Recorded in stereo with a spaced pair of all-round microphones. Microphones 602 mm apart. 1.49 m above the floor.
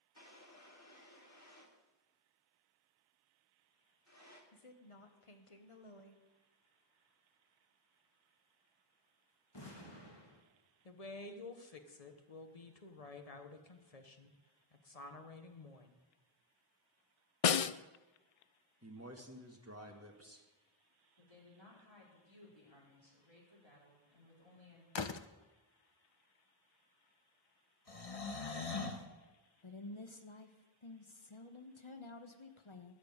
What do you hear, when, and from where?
0.2 s a drawer: 25° left (ahead or behind), 1.6 m
4.5 s a woman speaking: 60° left (ahead or behind), 1.4 m
9.5 s an explosion: 40° left (ahead or behind), 2.0 m
10.8 s a woman speaking: 80° left, 1.2 m
17.4 s a snare drum: 70° left (ahead or behind), 0.6 m
18.8 s a man speaking: 25° right (ahead or behind), 1.4 m
21.2 s a woman speaking: 50° left (ahead or behind), 3.5 m
24.9 s a door slam: 50° left (ahead or behind), 0.6 m
27.9 s snoring: 70° left (ahead or behind), 1.3 m
29.6 s a woman speaking: 50° left (ahead or behind), 1.1 m